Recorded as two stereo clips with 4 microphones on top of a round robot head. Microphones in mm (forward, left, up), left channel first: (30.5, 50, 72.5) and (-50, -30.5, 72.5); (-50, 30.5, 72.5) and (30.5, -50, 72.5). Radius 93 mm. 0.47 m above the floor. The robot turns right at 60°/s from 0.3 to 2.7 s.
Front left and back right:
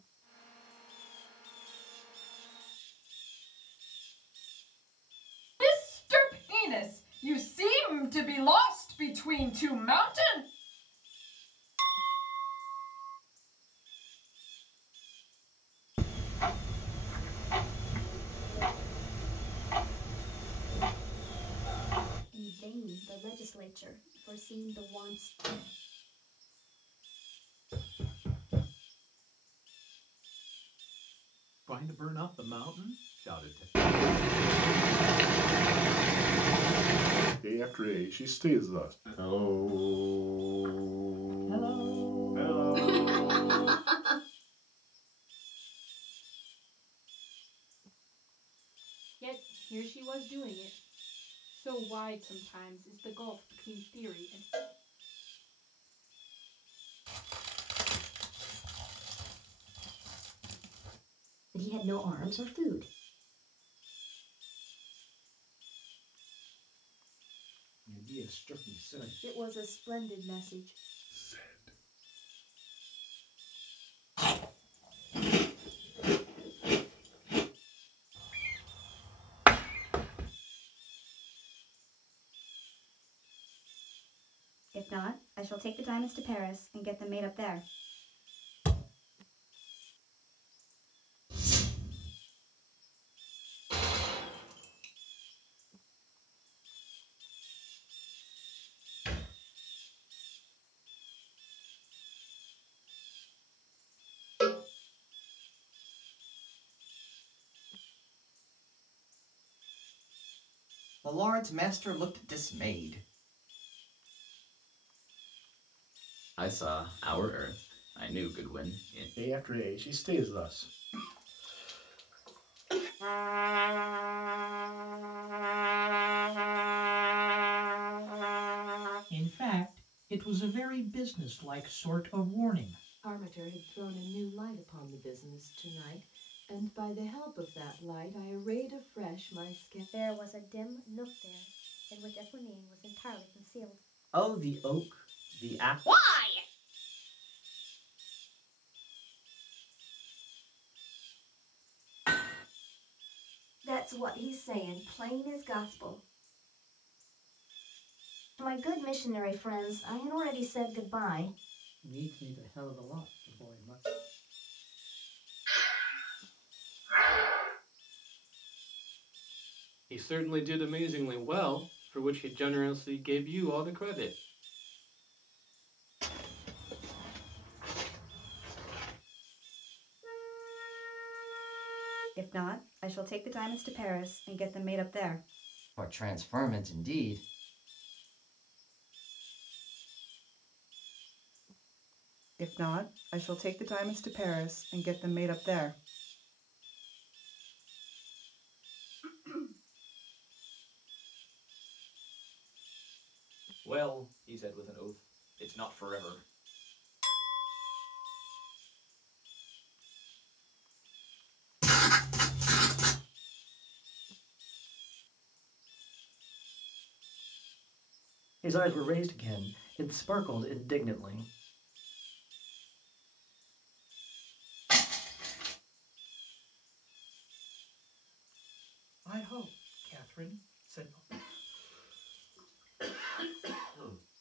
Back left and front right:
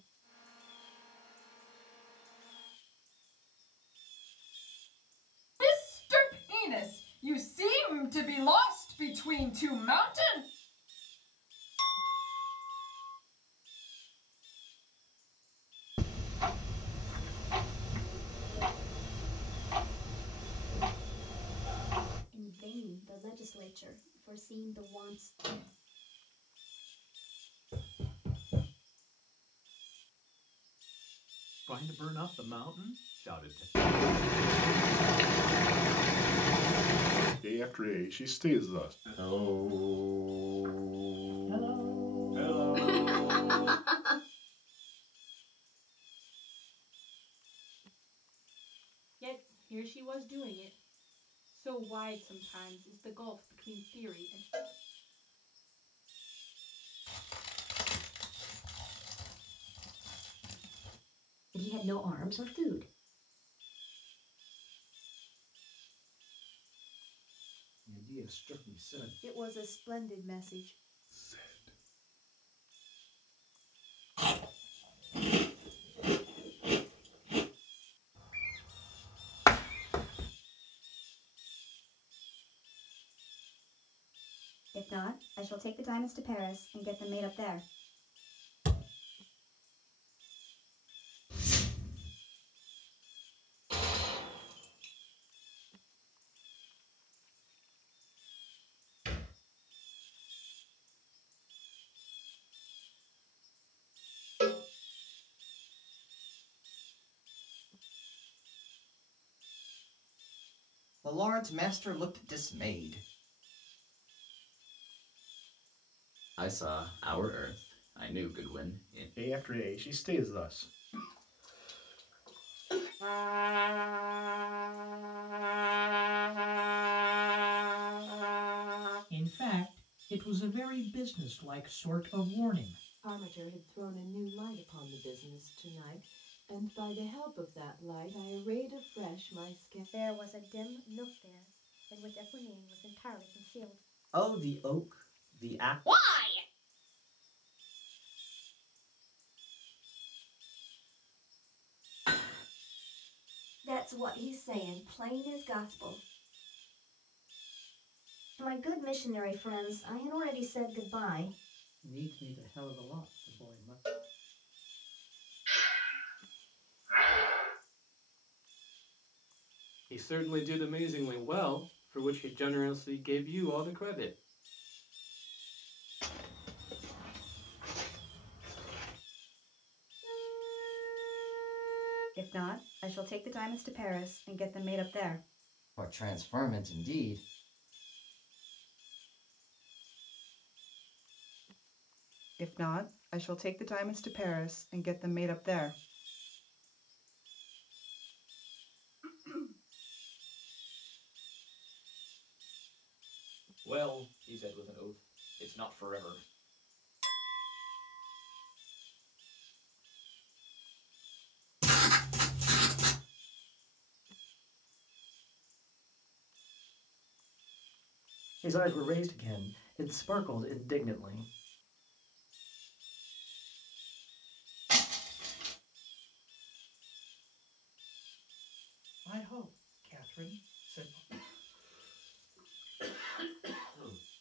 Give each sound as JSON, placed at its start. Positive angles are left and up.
{"t": 5.6, "sound": "a shout", "azimuth_deg": 110, "distance_m": 1.4}
{"t": 11.8, "sound": "a clink", "azimuth_deg": 160, "distance_m": 0.8}
{"t": 16.0, "sound": "ticking", "azimuth_deg": -10, "distance_m": 1.2}
{"t": 22.3, "sound": "a woman speaking", "azimuth_deg": -20, "distance_m": 2.0}
{"t": 25.4, "sound": "a microwave", "azimuth_deg": -40, "distance_m": 1.0}
{"t": 27.7, "sound": "knocking", "azimuth_deg": -65, "distance_m": 0.9}
{"t": 31.7, "sound": "a man speaking", "azimuth_deg": -100, "distance_m": 0.9}
{"t": 33.8, "sound": "boiling", "azimuth_deg": 170, "distance_m": 0.8}
{"t": 37.4, "sound": "a man speaking", "azimuth_deg": -130, "distance_m": 0.8}
{"t": 39.0, "sound": "singing", "azimuth_deg": -15, "distance_m": 1.6}
{"t": 42.7, "sound": "laughter", "azimuth_deg": -150, "distance_m": 1.4}
{"t": 49.2, "sound": "a woman speaking", "azimuth_deg": 10, "distance_m": 1.3}
{"t": 54.5, "sound": "a cowbell", "azimuth_deg": -40, "distance_m": 1.7}
{"t": 57.1, "sound": "a crack", "azimuth_deg": 180, "distance_m": 0.7}
{"t": 61.5, "sound": "a woman speaking", "azimuth_deg": -155, "distance_m": 1.2}
{"t": 67.9, "sound": "a man speaking", "azimuth_deg": -25, "distance_m": 1.3}
{"t": 69.2, "sound": "a woman speaking", "azimuth_deg": -145, "distance_m": 1.0}
{"t": 71.1, "sound": "whispering", "azimuth_deg": 90, "distance_m": 1.0}
{"t": 74.2, "sound": "chewing", "azimuth_deg": -10, "distance_m": 1.2}
{"t": 78.2, "sound": "a bird", "azimuth_deg": -60, "distance_m": 1.5}
{"t": 79.5, "sound": "a door slam", "azimuth_deg": 160, "distance_m": 0.8}
{"t": 84.7, "sound": "a woman speaking", "azimuth_deg": 155, "distance_m": 1.4}
{"t": 88.7, "sound": "a thud", "azimuth_deg": -30, "distance_m": 1.2}
{"t": 91.3, "sound": "a whoosh", "azimuth_deg": -150, "distance_m": 1.1}
{"t": 93.7, "sound": "a gunshot", "azimuth_deg": -80, "distance_m": 1.0}
{"t": 99.0, "sound": "a thud", "azimuth_deg": -50, "distance_m": 2.5}
{"t": 104.4, "sound": "a cowbell", "azimuth_deg": -45, "distance_m": 0.9}
{"t": 111.0, "sound": "a man speaking", "azimuth_deg": -75, "distance_m": 1.8}
{"t": 116.4, "sound": "a man speaking", "azimuth_deg": -20, "distance_m": 1.0}
{"t": 119.2, "sound": "a man speaking", "azimuth_deg": -150, "distance_m": 1.1}
{"t": 120.9, "sound": "a cough", "azimuth_deg": 135, "distance_m": 1.0}
{"t": 123.0, "sound": "a trumpet", "azimuth_deg": -75, "distance_m": 0.9}
{"t": 129.1, "sound": "a man speaking", "azimuth_deg": -35, "distance_m": 2.5}
{"t": 133.0, "sound": "a woman speaking", "azimuth_deg": -40, "distance_m": 1.8}
{"t": 139.9, "sound": "a woman speaking", "azimuth_deg": 90, "distance_m": 0.7}
{"t": 144.1, "sound": "a man speaking", "azimuth_deg": -75, "distance_m": 0.9}
{"t": 145.9, "sound": "a shout", "azimuth_deg": -5, "distance_m": 1.2}
{"t": 152.1, "sound": "hammering", "azimuth_deg": -25, "distance_m": 1.5}
{"t": 153.6, "sound": "a woman speaking", "azimuth_deg": -20, "distance_m": 2.0}
{"t": 158.4, "sound": "a woman speaking", "azimuth_deg": -50, "distance_m": 2.5}
{"t": 161.8, "sound": "a man speaking", "azimuth_deg": -100, "distance_m": 1.0}
{"t": 163.8, "sound": "a cowbell", "azimuth_deg": -85, "distance_m": 1.2}
{"t": 165.5, "sound": "breathing", "azimuth_deg": -75, "distance_m": 0.7}
{"t": 169.9, "sound": "a man speaking", "azimuth_deg": 165, "distance_m": 0.9}
{"t": 176.0, "sound": "footsteps", "azimuth_deg": -145, "distance_m": 0.5}
{"t": 180.0, "sound": "a flute", "azimuth_deg": -55, "distance_m": 2.0}
{"t": 182.2, "sound": "a woman speaking", "azimuth_deg": -90, "distance_m": 0.8}
{"t": 185.8, "sound": "a man speaking", "azimuth_deg": 125, "distance_m": 1.2}
{"t": 192.4, "sound": "a woman speaking", "azimuth_deg": -155, "distance_m": 0.7}
{"t": 199.0, "sound": "throat clearing", "azimuth_deg": -85, "distance_m": 1.0}
{"t": 203.7, "sound": "a man speaking", "azimuth_deg": -25, "distance_m": 1.7}
{"t": 207.0, "sound": "a clink", "azimuth_deg": -15, "distance_m": 1.6}
{"t": 211.6, "sound": "writing", "azimuth_deg": -35, "distance_m": 1.4}
{"t": 218.4, "sound": "a man speaking", "azimuth_deg": 105, "distance_m": 0.9}
{"t": 224.7, "sound": "breaking glass", "azimuth_deg": -35, "distance_m": 1.1}
{"t": 229.1, "sound": "a man speaking", "azimuth_deg": -50, "distance_m": 1.8}
{"t": 231.1, "sound": "a cough", "azimuth_deg": -50, "distance_m": 2.0}